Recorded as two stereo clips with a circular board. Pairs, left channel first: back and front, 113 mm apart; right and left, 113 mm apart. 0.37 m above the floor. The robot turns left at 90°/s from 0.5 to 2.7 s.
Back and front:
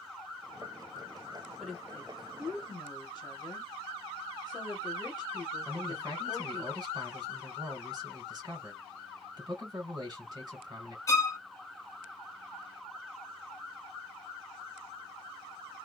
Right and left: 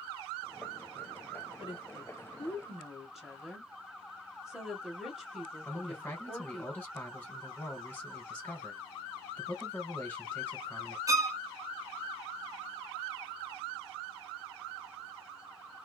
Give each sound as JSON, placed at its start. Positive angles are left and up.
{"t": 1.6, "sound": "a woman speaking", "azimuth_deg": -90, "distance_m": 1.7}
{"t": 5.7, "sound": "a man speaking", "azimuth_deg": -25, "distance_m": 1.6}
{"t": 11.1, "sound": "a violin", "azimuth_deg": 135, "distance_m": 0.7}